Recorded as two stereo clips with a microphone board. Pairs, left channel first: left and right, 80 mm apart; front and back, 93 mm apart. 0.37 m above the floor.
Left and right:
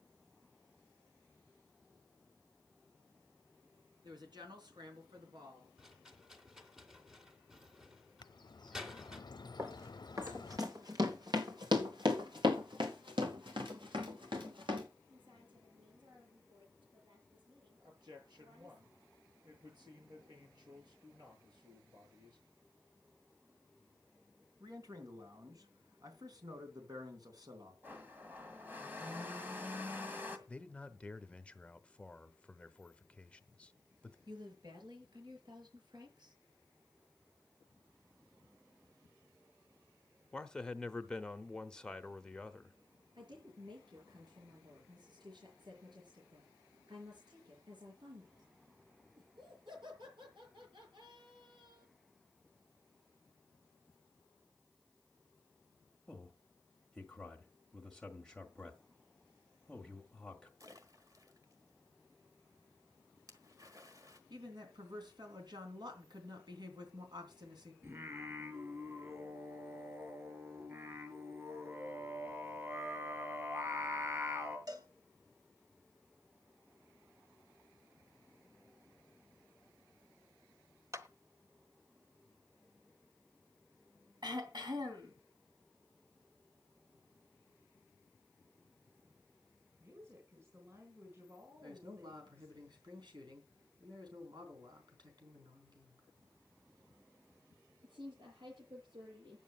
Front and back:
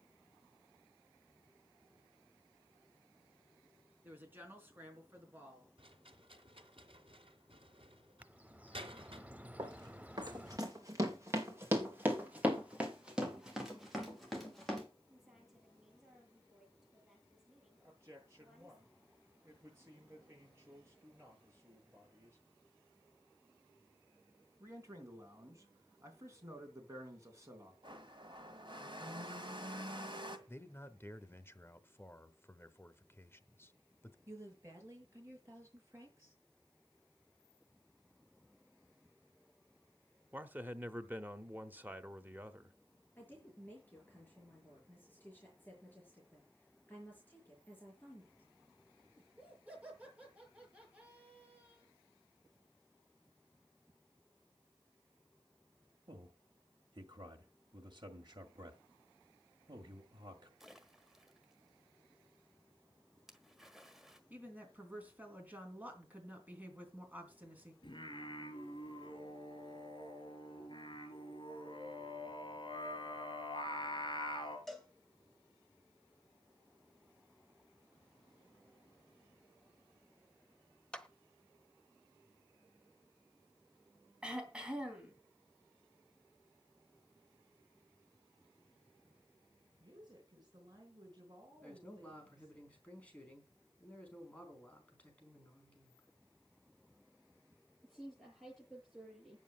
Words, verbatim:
There was a general scramble for the ball. Objection one. It would seem that angels do not assume bodies. Re-entering the lounge, I first noted the bearings of Selah. They did not dare to venture out far from their fortifications. But you live badly on your thousand francs? Martha had never been on one side or the other. I didn't make your country, my lord, Missus Touchette said majestically. I must take it as I find it. Oh, he cried with a sudden sharp breath. Oh, you hawk. Even that perverse fellow John Lawton could not behave with more obstinacy. Music is the language of all. There's no law prohibiting spring shooting, and there is no model law protecting the non-gamer. It seems the height of absurdity.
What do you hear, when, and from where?
4.0 s a woman speaking: 115° right, 4 m; by 5.7 s 110° right, 5 m
5.8 s a rattle: 175° right, 2 m
8.2 s a bird: 110° left, 0.5 m
9.6 s running footsteps: 145° right, 3.5 m; by 14.8 s 85° right, 5.5 m
15.1 s a woman speaking: 90° right, 9.5 m
17.8 s a man speaking: 115° right, 7.5 m
24.6 s a man speaking: 125° right, 3.5 m
27.8 s a blender: 155° right, 1.8 m
30.5 s a man speaking: 30° left, 0.9 m
34.3 s a woman speaking: 120° right, 6 m
40.3 s a man speaking: 155° left, 0.9 m
43.2 s a woman speaking: 70° right, 5.5 m
49.2 s laughter: 105° right, 7 m
56.1 s a man speaking: 175° left, 1.8 m
60.6 s a splash: 95° right, 1.5 m
64.3 s a woman speaking: 110° right, 3 m
67.8 s singing: 35° right, 2.5 m
74.7 s a cowbell: 85° right, 2.0 m
80.9 s a clap: 75° right, 1.0 m
84.2 s throat clearing: 100° right, 3 m
89.8 s a woman speaking: 145° right, 4 m
91.6 s a man speaking: 75° right, 4 m
97.8 s a woman speaking: 90° right, 7.5 m